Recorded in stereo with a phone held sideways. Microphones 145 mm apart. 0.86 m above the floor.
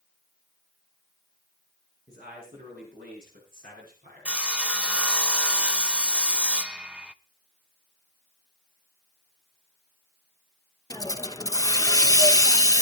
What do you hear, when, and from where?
2.1 s a man speaking: 85° right, 9 m
4.2 s sawing: 10° right (ahead or behind), 0.6 m
10.9 s a hiss: 25° left (ahead or behind), 1.0 m